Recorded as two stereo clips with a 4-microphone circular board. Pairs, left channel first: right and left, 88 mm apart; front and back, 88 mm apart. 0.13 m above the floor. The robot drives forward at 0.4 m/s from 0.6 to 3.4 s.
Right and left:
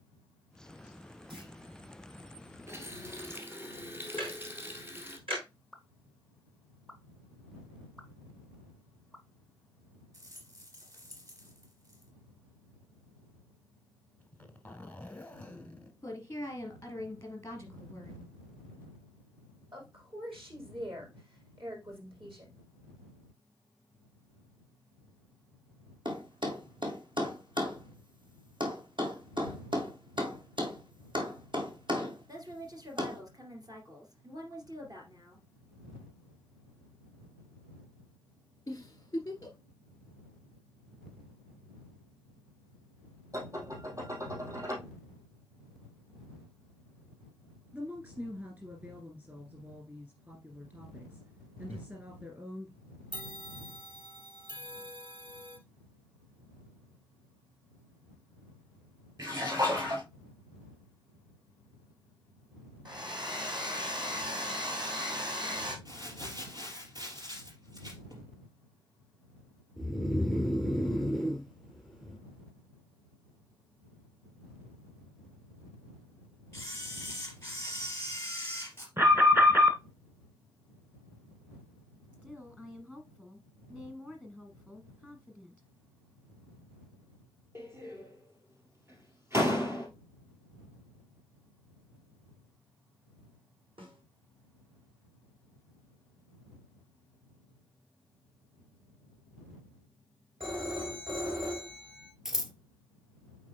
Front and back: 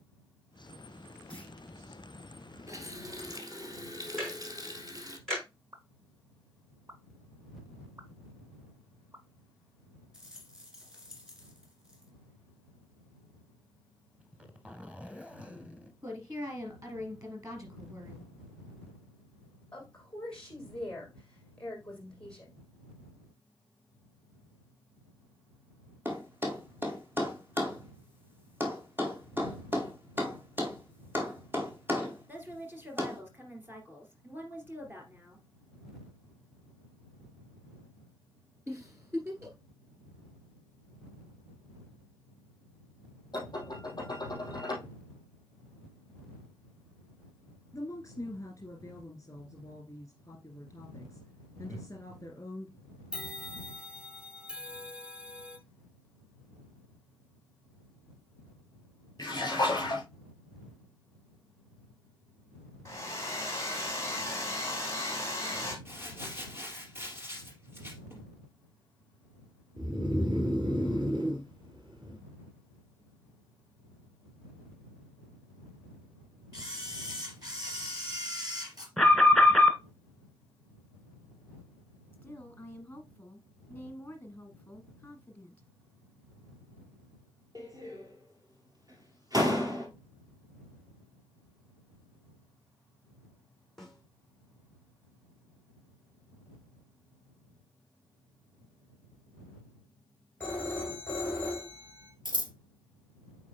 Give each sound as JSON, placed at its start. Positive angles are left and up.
{"t": 1.3, "sound": "a clunk", "azimuth_deg": 75, "distance_m": 5.5}
{"t": 2.7, "sound": "a running tap", "azimuth_deg": 140, "distance_m": 1.5}
{"t": 4.2, "sound": "ticking", "azimuth_deg": 85, "distance_m": 5.0}
{"t": 5.7, "sound": "a pop", "azimuth_deg": -170, "distance_m": 0.9}
{"t": 10.1, "sound": "a rattle", "azimuth_deg": 105, "distance_m": 2.5}
{"t": 14.2, "sound": "a zipper", "azimuth_deg": -130, "distance_m": 0.9}
{"t": 16.0, "sound": "a woman speaking", "azimuth_deg": -145, "distance_m": 2.5}
{"t": 19.7, "sound": "a woman speaking", "azimuth_deg": 80, "distance_m": 5.5}
{"t": 26.1, "sound": "a thud", "azimuth_deg": 115, "distance_m": 1.6}
{"t": 32.3, "sound": "a woman speaking", "azimuth_deg": 120, "distance_m": 2.5}
{"t": 38.7, "sound": "a giggle", "azimuth_deg": -130, "distance_m": 1.9}
{"t": 43.3, "sound": "dishes clattering", "azimuth_deg": 40, "distance_m": 3.5}
{"t": 47.7, "sound": "a woman speaking", "azimuth_deg": 35, "distance_m": 1.8}
{"t": 51.7, "sound": "laughter", "azimuth_deg": -175, "distance_m": 1.2}
{"t": 53.1, "sound": "a bell", "azimuth_deg": 105, "distance_m": 1.6}
{"t": 59.2, "sound": "a splash", "azimuth_deg": 45, "distance_m": 3.5}
{"t": 62.9, "sound": "a hair dryer", "azimuth_deg": 55, "distance_m": 2.5}
{"t": 65.8, "sound": "crumpling", "azimuth_deg": 120, "distance_m": 3.0}
{"t": 69.8, "sound": "snoring", "azimuth_deg": 180, "distance_m": 1.8}
{"t": 76.5, "sound": "a camera shutter", "azimuth_deg": -145, "distance_m": 2.5}
{"t": 79.0, "sound": "an alarm", "azimuth_deg": 85, "distance_m": 1.2}
{"t": 82.1, "sound": "a woman speaking", "azimuth_deg": 40, "distance_m": 1.4}
{"t": 87.5, "sound": "a door slam", "azimuth_deg": 145, "distance_m": 2.5}
{"t": 93.8, "sound": "a snare drum", "azimuth_deg": 85, "distance_m": 1.7}
{"t": 100.4, "sound": "a phone ringing", "azimuth_deg": 70, "distance_m": 3.5}
{"t": 102.2, "sound": "scissors", "azimuth_deg": 175, "distance_m": 1.1}